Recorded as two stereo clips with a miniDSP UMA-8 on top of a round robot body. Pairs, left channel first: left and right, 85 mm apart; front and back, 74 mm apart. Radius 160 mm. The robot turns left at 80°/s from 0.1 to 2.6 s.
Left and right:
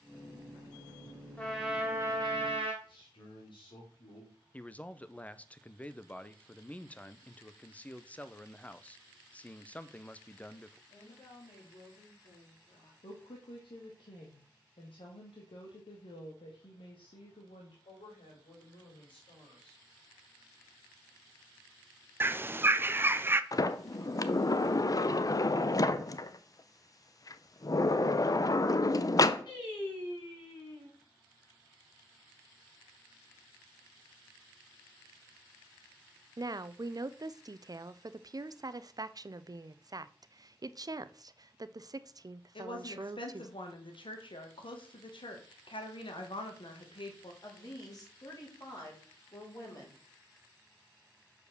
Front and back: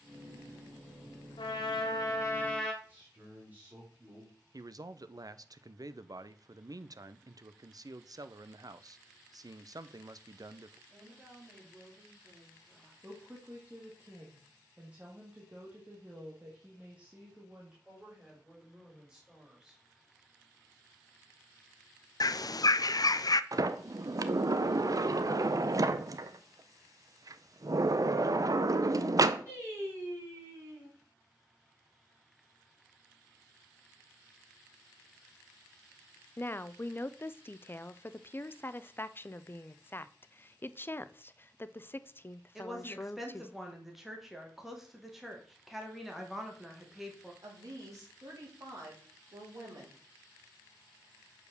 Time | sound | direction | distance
1.4 | a trumpet | 15° left | 1.7 m
2.8 | a man speaking | 110° left | 3.5 m
4.5 | a man speaking | 160° left | 0.7 m
10.9 | a woman speaking | 110° left | 3 m
13.0 | a woman speaking | 105° left | 1.8 m
17.9 | a woman speaking | 100° left | 5 m
22.2 | a bird | 25° right | 0.6 m
23.5 | a sliding door | 140° left | 0.5 m
29.5 | singing | 125° left | 4 m
36.4 | a woman speaking | 55° right | 0.7 m
42.5 | a woman speaking | 90° left | 1.9 m
47.4 | a woman speaking | 135° left | 4 m